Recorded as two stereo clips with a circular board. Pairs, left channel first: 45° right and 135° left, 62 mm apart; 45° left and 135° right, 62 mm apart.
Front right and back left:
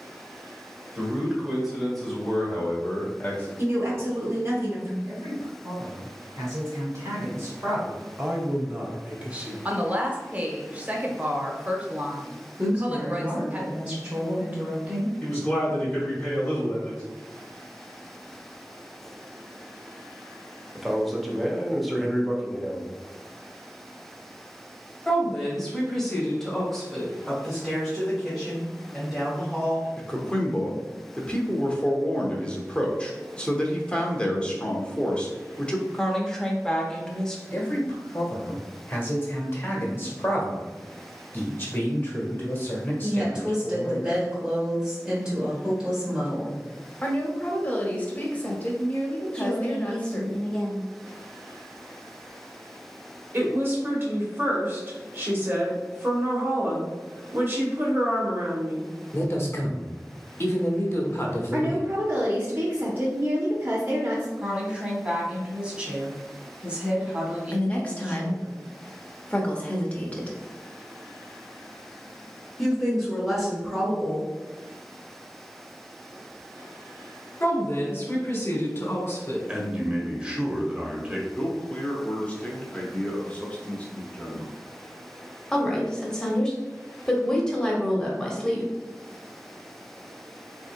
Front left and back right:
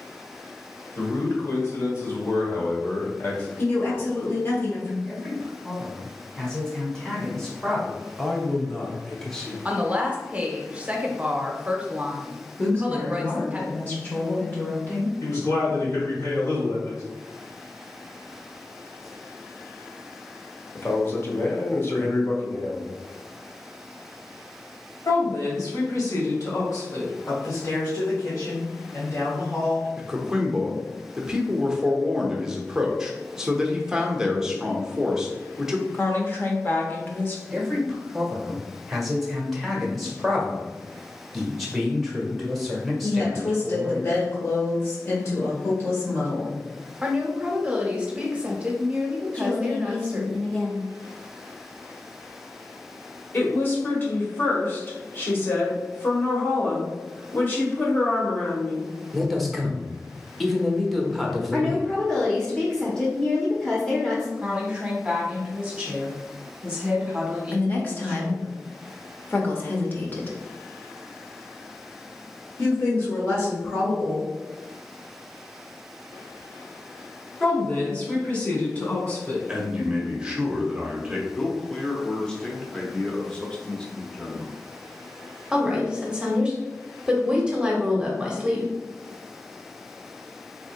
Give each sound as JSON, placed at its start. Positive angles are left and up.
{"t": 0.9, "sound": "a man speaking", "azimuth_deg": 65, "distance_m": 1.9}
{"t": 3.6, "sound": "a woman speaking", "azimuth_deg": 95, "distance_m": 1.5}
{"t": 5.0, "sound": "a man speaking", "azimuth_deg": 120, "distance_m": 1.8}
{"t": 8.2, "sound": "a man speaking", "azimuth_deg": 115, "distance_m": 0.8}
{"t": 9.7, "sound": "a woman speaking", "azimuth_deg": 175, "distance_m": 0.8}
{"t": 12.6, "sound": "a woman speaking", "azimuth_deg": 80, "distance_m": 1.4}
{"t": 15.2, "sound": "a man speaking", "azimuth_deg": 35, "distance_m": 2.0}
{"t": 20.8, "sound": "a man speaking", "azimuth_deg": 45, "distance_m": 0.9}
{"t": 25.1, "sound": "a woman speaking", "azimuth_deg": 40, "distance_m": 1.7}
{"t": 27.3, "sound": "a man speaking", "azimuth_deg": 45, "distance_m": 1.7}
{"t": 30.0, "sound": "a man speaking", "azimuth_deg": -75, "distance_m": 0.8}
{"t": 35.9, "sound": "a woman speaking", "azimuth_deg": 25, "distance_m": 0.8}
{"t": 37.5, "sound": "a man speaking", "azimuth_deg": -50, "distance_m": 1.4}
{"t": 43.0, "sound": "a woman speaking", "azimuth_deg": 65, "distance_m": 1.5}
{"t": 47.0, "sound": "a woman speaking", "azimuth_deg": -80, "distance_m": 1.0}
{"t": 49.3, "sound": "a woman speaking", "azimuth_deg": 10, "distance_m": 0.8}
{"t": 53.3, "sound": "a woman speaking", "azimuth_deg": 95, "distance_m": 1.6}
{"t": 59.1, "sound": "a man speaking", "azimuth_deg": -45, "distance_m": 1.0}
{"t": 61.5, "sound": "a woman speaking", "azimuth_deg": 115, "distance_m": 0.9}
{"t": 64.4, "sound": "a woman speaking", "azimuth_deg": 170, "distance_m": 1.4}
{"t": 67.5, "sound": "a woman speaking", "azimuth_deg": 10, "distance_m": 0.9}
{"t": 72.6, "sound": "a woman speaking", "azimuth_deg": 45, "distance_m": 1.4}
{"t": 77.4, "sound": "a woman speaking", "azimuth_deg": -10, "distance_m": 1.6}
{"t": 79.5, "sound": "a man speaking", "azimuth_deg": 175, "distance_m": 1.0}
{"t": 81.3, "sound": "a man speaking", "azimuth_deg": -15, "distance_m": 0.9}
{"t": 85.5, "sound": "a woman speaking", "azimuth_deg": -100, "distance_m": 1.0}